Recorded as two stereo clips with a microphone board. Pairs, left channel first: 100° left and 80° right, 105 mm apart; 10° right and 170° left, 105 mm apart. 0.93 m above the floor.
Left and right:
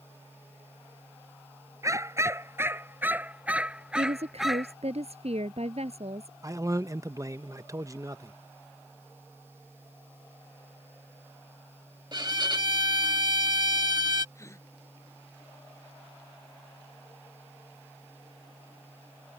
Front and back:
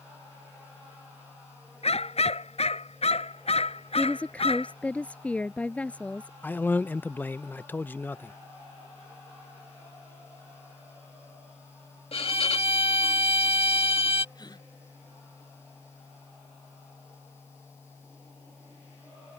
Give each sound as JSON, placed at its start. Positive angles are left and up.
{"t": 1.8, "sound": "a dog barking", "azimuth_deg": -20}
{"t": 4.0, "sound": "a woman speaking", "azimuth_deg": -90}
{"t": 6.4, "sound": "a man speaking", "azimuth_deg": -70}
{"t": 12.1, "sound": "a violin", "azimuth_deg": -35}
{"t": 14.3, "sound": "a gasp", "azimuth_deg": 40}